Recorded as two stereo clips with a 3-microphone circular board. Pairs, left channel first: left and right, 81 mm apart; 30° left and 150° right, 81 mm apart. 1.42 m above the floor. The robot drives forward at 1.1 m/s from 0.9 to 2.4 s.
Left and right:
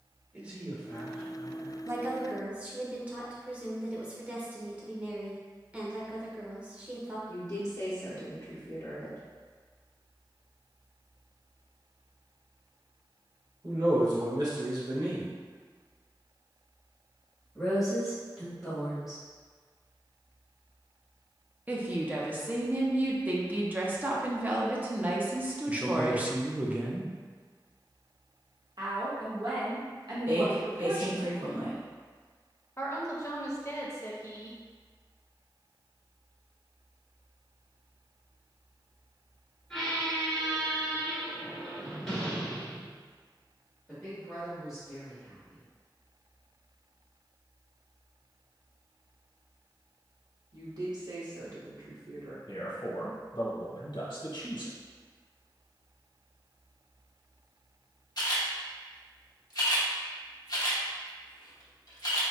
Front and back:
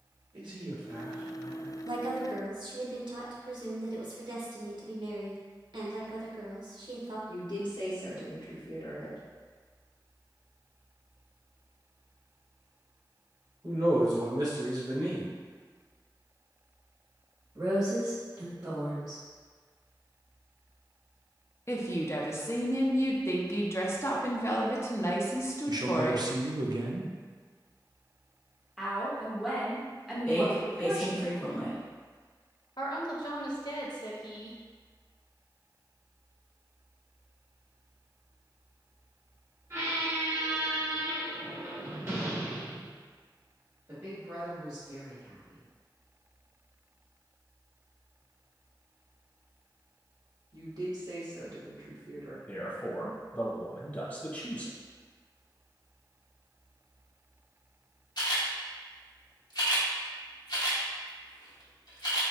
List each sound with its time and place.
0.3 s a man speaking: 165° right, 1.1 m; by 1.8 s 170° right, 2 m
1.9 s a woman speaking: 145° right, 0.6 m; by 7.2 s 165° right, 1.1 m
7.3 s a woman speaking: 45° left, 1.1 m
13.6 s a man speaking: 120° right, 1.7 m
17.6 s a woman speaking: 175° right, 1.6 m
21.7 s a woman speaking: 25° right, 0.6 m
25.7 s a man speaking: 160° right, 0.6 m
28.8 s a woman speaking: 60° right, 1.5 m
30.3 s a woman speaking: 55° right, 1.7 m
32.8 s a woman speaking: 40° left, 0.8 m
39.7 s a squeak: 175° left, 1.9 m
43.9 s a woman speaking: 175° right, 1.9 m
50.5 s a woman speaking: 120° right, 1.3 m
52.5 s a man speaking: 100° left, 1.1 m
58.2 s a camera shutter: 55° left, 1.0 m